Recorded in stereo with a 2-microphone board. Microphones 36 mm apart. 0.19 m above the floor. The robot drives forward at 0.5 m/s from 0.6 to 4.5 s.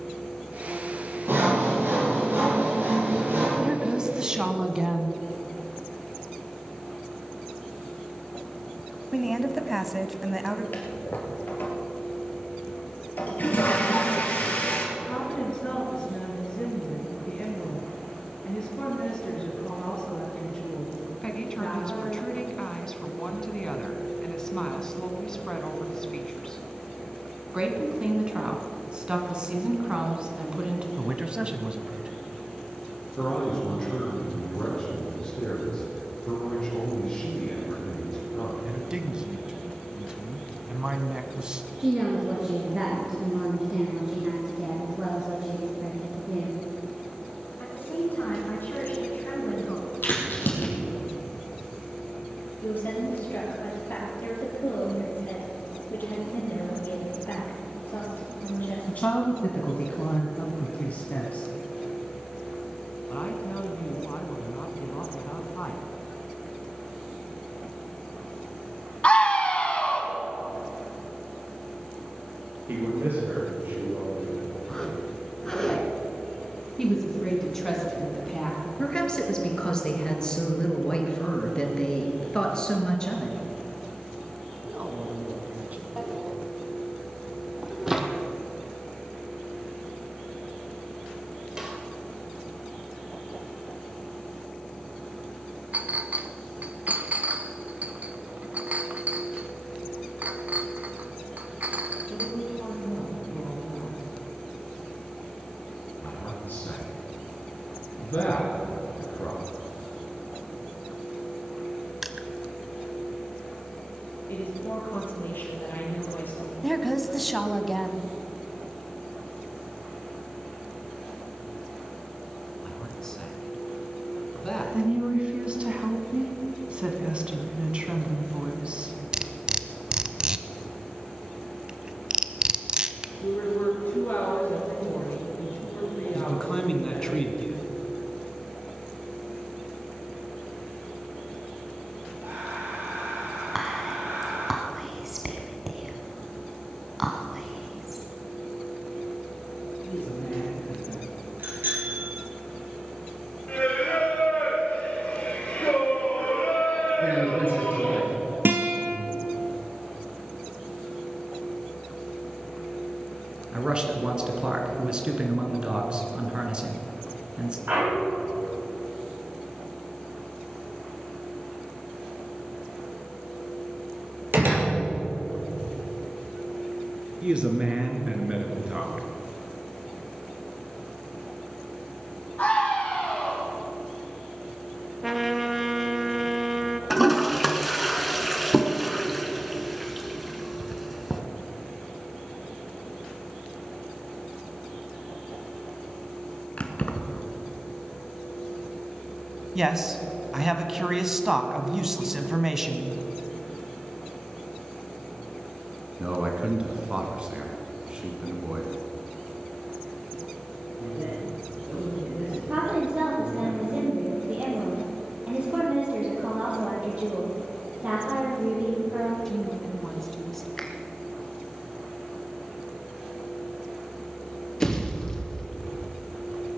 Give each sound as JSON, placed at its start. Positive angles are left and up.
{"t": 1.3, "sound": "sawing", "side_deg": -80, "distance_m": 4.5}
{"t": 3.6, "sound": "a woman speaking", "side_deg": -25, "distance_m": 1.1}
{"t": 9.1, "sound": "a woman speaking", "side_deg": -5, "distance_m": 1.0}
{"t": 10.7, "sound": "a toilet flushing", "side_deg": 55, "distance_m": 2.5}
{"t": 14.9, "sound": "a woman speaking", "side_deg": 25, "distance_m": 3.0}
{"t": 21.2, "sound": "a woman speaking", "side_deg": 20, "distance_m": 1.7}
{"t": 27.5, "sound": "a woman speaking", "side_deg": -30, "distance_m": 2.5}
{"t": 31.0, "sound": "a man speaking", "side_deg": -25, "distance_m": 1.2}
{"t": 33.2, "sound": "a man speaking", "side_deg": 25, "distance_m": 4.0}
{"t": 38.6, "sound": "a man speaking", "side_deg": -20, "distance_m": 1.2}
{"t": 41.8, "sound": "a woman speaking", "side_deg": -20, "distance_m": 2.5}
{"t": 47.6, "sound": "a woman speaking", "side_deg": 60, "distance_m": 5.5}
{"t": 50.0, "sound": "a crack", "side_deg": 65, "distance_m": 4.5}
{"t": 52.6, "sound": "a woman speaking", "side_deg": 65, "distance_m": 5.0}
{"t": 58.9, "sound": "a man speaking", "side_deg": 45, "distance_m": 1.5}
{"t": 63.1, "sound": "a man speaking", "side_deg": 45, "distance_m": 1.4}
{"t": 69.0, "sound": "a scream", "side_deg": 35, "distance_m": 2.0}
{"t": 72.7, "sound": "a man speaking", "side_deg": -70, "distance_m": 5.5}
{"t": 74.7, "sound": "a zipper", "side_deg": 15, "distance_m": 2.0}
{"t": 76.8, "sound": "a woman speaking", "side_deg": 10, "distance_m": 2.0}
{"t": 78.8, "sound": "a woman speaking", "side_deg": 20, "distance_m": 3.0}
{"t": 84.6, "sound": "a man speaking", "side_deg": -45, "distance_m": 1.7}
{"t": 86.0, "sound": "a drawer", "side_deg": -10, "distance_m": 1.7}
{"t": 91.6, "sound": "a snare drum", "side_deg": -20, "distance_m": 3.5}
{"t": 95.7, "sound": "a clink", "side_deg": -45, "distance_m": 0.9}
{"t": 102.1, "sound": "a woman speaking", "side_deg": -25, "distance_m": 5.5}
{"t": 106.0, "sound": "a man speaking", "side_deg": 55, "distance_m": 3.0}
{"t": 112.0, "sound": "crushing", "side_deg": -5, "distance_m": 0.9}
{"t": 114.3, "sound": "a woman speaking", "side_deg": 65, "distance_m": 4.0}
{"t": 116.6, "sound": "a woman speaking", "side_deg": 0, "distance_m": 1.1}
{"t": 122.6, "sound": "a man speaking", "side_deg": 15, "distance_m": 2.5}
{"t": 124.7, "sound": "a woman speaking", "side_deg": -30, "distance_m": 1.8}
{"t": 129.1, "sound": "cutlery clinking", "side_deg": -25, "distance_m": 0.6}
{"t": 133.2, "sound": "a woman speaking", "side_deg": 65, "distance_m": 4.0}
{"t": 136.1, "sound": "a man speaking", "side_deg": 20, "distance_m": 1.5}
{"t": 142.2, "sound": "breathing", "side_deg": -80, "distance_m": 3.5}
{"t": 143.6, "sound": "whispering", "side_deg": -5, "distance_m": 1.3}
{"t": 149.8, "sound": "a man speaking", "side_deg": 60, "distance_m": 3.0}
{"t": 151.4, "sound": "a bicycle bell", "side_deg": -75, "distance_m": 4.0}
{"t": 153.5, "sound": "singing", "side_deg": 45, "distance_m": 3.5}
{"t": 157.0, "sound": "a man speaking", "side_deg": -65, "distance_m": 6.0}
{"t": 158.4, "sound": "a guitar", "side_deg": -75, "distance_m": 1.8}
{"t": 163.5, "sound": "a man speaking", "side_deg": -25, "distance_m": 2.5}
{"t": 167.7, "sound": "a clunk", "side_deg": -85, "distance_m": 6.0}
{"t": 174.3, "sound": "a door slam", "side_deg": -75, "distance_m": 4.0}
{"t": 177.2, "sound": "a man speaking", "side_deg": -30, "distance_m": 2.5}
{"t": 182.4, "sound": "a scream", "side_deg": 45, "distance_m": 6.0}
{"t": 185.0, "sound": "a trumpet", "side_deg": -5, "distance_m": 0.9}
{"t": 186.9, "sound": "a toilet flushing", "side_deg": 0, "distance_m": 1.3}
{"t": 196.6, "sound": "keys jangling", "side_deg": 35, "distance_m": 1.3}
{"t": 199.6, "sound": "a man speaking", "side_deg": -10, "distance_m": 1.3}
{"t": 206.0, "sound": "a man speaking", "side_deg": -25, "distance_m": 1.6}
{"t": 210.8, "sound": "a man speaking", "side_deg": -75, "distance_m": 6.5}
{"t": 212.5, "sound": "a woman speaking", "side_deg": -40, "distance_m": 5.5}
{"t": 219.2, "sound": "a woman speaking", "side_deg": 10, "distance_m": 2.5}
{"t": 220.6, "sound": "a finger snap", "side_deg": 10, "distance_m": 2.0}
{"t": 224.6, "sound": "a pop", "side_deg": 20, "distance_m": 2.5}